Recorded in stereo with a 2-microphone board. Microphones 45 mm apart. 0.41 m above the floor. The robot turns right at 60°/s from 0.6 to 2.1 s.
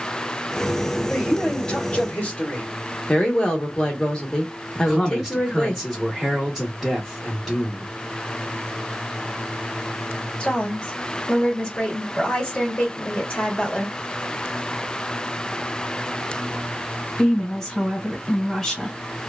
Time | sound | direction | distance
1.1 | a man speaking | straight ahead | 1.4 m
3.1 | a woman speaking | 20° left (ahead or behind) | 1.0 m
4.8 | a man speaking | centre (ahead or behind) | 0.9 m
10.4 | a woman speaking | 25° left (ahead or behind) | 1.4 m
17.2 | a woman speaking | 10° left (ahead or behind) | 1.7 m